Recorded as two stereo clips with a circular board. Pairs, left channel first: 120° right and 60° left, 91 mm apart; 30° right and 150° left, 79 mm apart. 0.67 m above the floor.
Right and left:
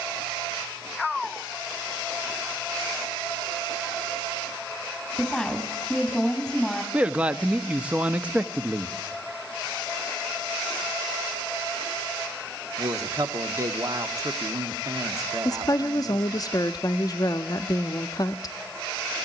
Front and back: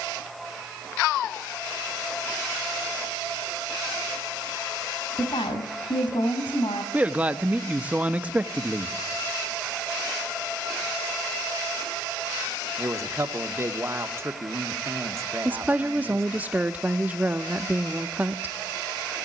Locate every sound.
5.2 s a woman speaking: 35° right, 4.5 m
6.9 s a man speaking: 110° left, 0.9 m
12.8 s a man speaking: 100° left, 1.2 m
15.4 s a woman speaking: 145° right, 0.7 m